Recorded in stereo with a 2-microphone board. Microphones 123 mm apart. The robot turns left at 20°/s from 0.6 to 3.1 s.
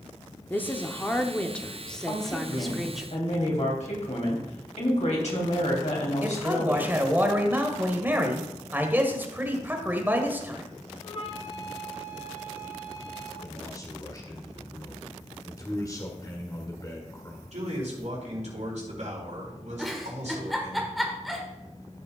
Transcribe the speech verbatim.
This is a hard winter, said Simon Screech. And many of Arctic women immigrate to America and Australia. If Pugwash had a watery mouth when he married, I guess it's pretty puckery by this time. Mossy rushed into the room and threw himself panting on the bed and cried. Julius, walking towards the bower, was also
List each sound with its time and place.
0.5 s a woman speaking: 15° left (ahead or behind), 0.8 m; by 3.1 s 5° right (ahead or behind), 0.8 m
2.1 s a woman speaking: 55° left (ahead or behind), 3.5 m; by 6.9 s 70° left (ahead or behind), 3.5 m
6.2 s a man speaking: 15° right (ahead or behind), 1.6 m
11.0 s a flute: 50° left (ahead or behind), 2.5 m
13.4 s a man speaking: 30° left (ahead or behind), 1.6 m
17.5 s a man speaking: 70° right (ahead or behind), 4.5 m
19.8 s a giggle: centre (ahead or behind), 1.7 m